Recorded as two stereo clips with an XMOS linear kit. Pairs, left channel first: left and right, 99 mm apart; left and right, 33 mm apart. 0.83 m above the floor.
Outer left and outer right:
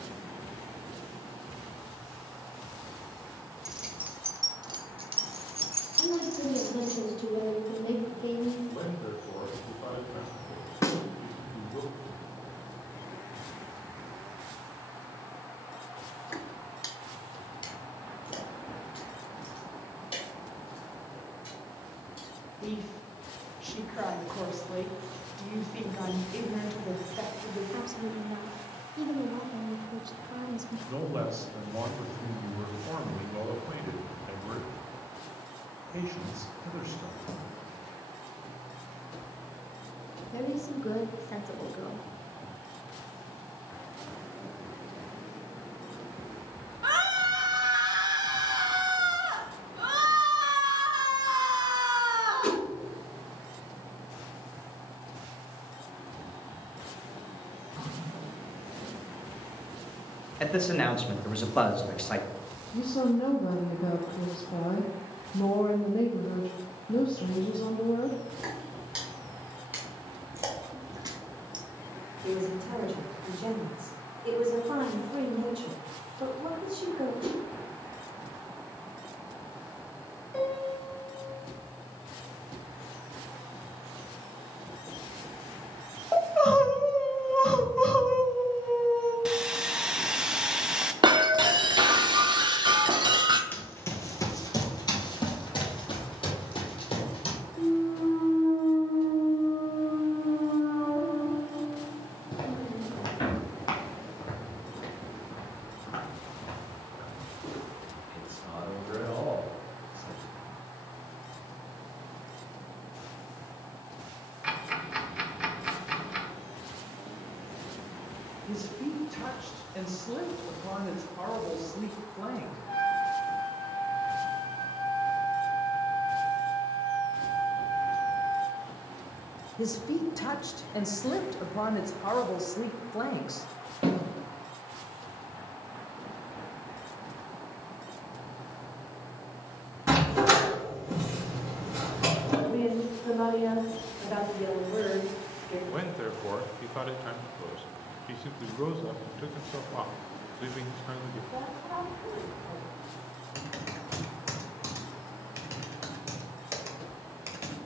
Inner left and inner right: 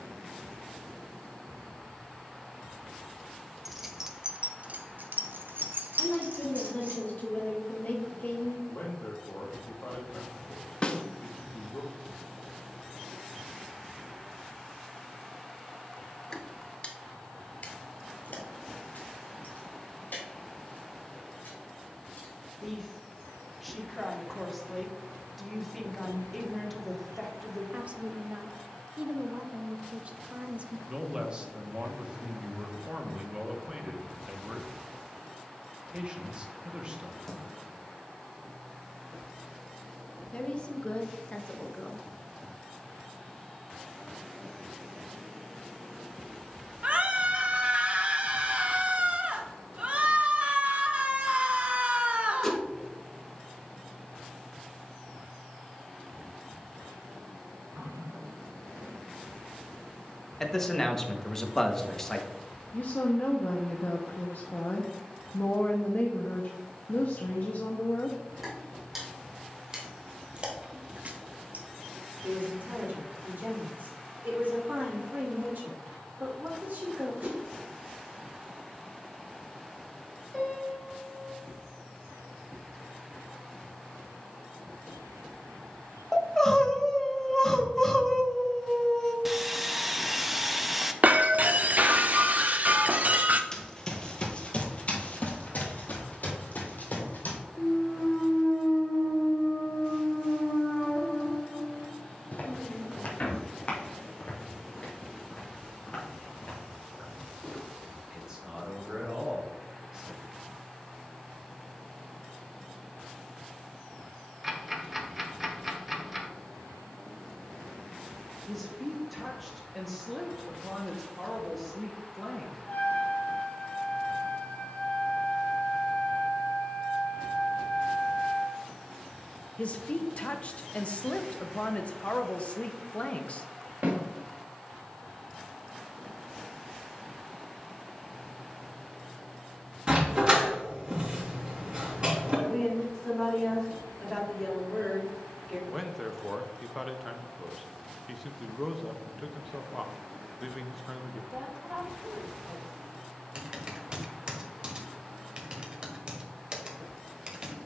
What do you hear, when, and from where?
3.6 s keys jangling: 5° right (ahead or behind), 0.8 m; by 7.0 s 60° right (ahead or behind), 1.4 m
6.0 s a woman speaking: 55° left (ahead or behind), 2.5 m
8.7 s a man speaking: 55° left (ahead or behind), 1.2 m
10.8 s a snare drum: 30° left (ahead or behind), 0.6 m
16.3 s footsteps: 25° left (ahead or behind), 0.9 m; by 22.3 s 65° left (ahead or behind), 3.5 m
22.6 s a woman speaking: centre (ahead or behind), 1.4 m
27.7 s a woman speaking: 45° right (ahead or behind), 0.7 m
30.9 s a man speaking: 30° right (ahead or behind), 1.2 m
37.3 s a dropped coin: 10° left (ahead or behind), 2 m
40.3 s a woman speaking: 30° left (ahead or behind), 0.9 m
46.8 s a scream: 45° right (ahead or behind), 1.1 m
52.4 s a whoosh: 15° left (ahead or behind), 0.9 m
57.8 s a running tap: 50° right (ahead or behind), 2 m
60.4 s a man speaking: 10° left (ahead or behind), 0.9 m
62.7 s a woman speaking: 55° left (ahead or behind), 0.8 m
68.4 s footsteps: 5° right (ahead or behind), 3 m; by 71.7 s 50° right (ahead or behind), 1.2 m
72.2 s a woman speaking: 70° right (ahead or behind), 3 m
77.2 s a whoosh: 60° right (ahead or behind), 2.5 m
80.3 s a piano: 10° left (ahead or behind), 2.5 m
86.1 s crying: 10° left (ahead or behind), 1.0 m
89.2 s sawing: 5° right (ahead or behind), 0.6 m
91.0 s breaking glass: 50° right (ahead or behind), 0.6 m
93.5 s running footsteps: 20° left (ahead or behind), 1.4 m; by 97.4 s 70° left (ahead or behind), 2.5 m
97.6 s a clunk: 55° left (ahead or behind), 2.5 m
102.3 s footsteps: 50° left (ahead or behind), 1.3 m; by 107.6 s 30° left (ahead or behind), 4 m
108.1 s a man speaking: 20° right (ahead or behind), 3 m
114.4 s ticking: 10° right (ahead or behind), 1.3 m
118.5 s a woman speaking: centre (ahead or behind), 0.9 m
122.7 s a trumpet: 65° left (ahead or behind), 1.9 m
129.6 s a woman speaking: 40° left (ahead or behind), 0.7 m
133.8 s a snare drum: 65° right (ahead or behind), 1.7 m
139.9 s a dog barking: 30° right (ahead or behind), 3 m
142.4 s a woman speaking: 20° left (ahead or behind), 3 m
145.7 s a man speaking: 5° right (ahead or behind), 0.6 m
151.3 s a woman speaking: 40° right (ahead or behind), 1.2 m
153.3 s typing on a keyboard: 30° right (ahead or behind), 1.3 m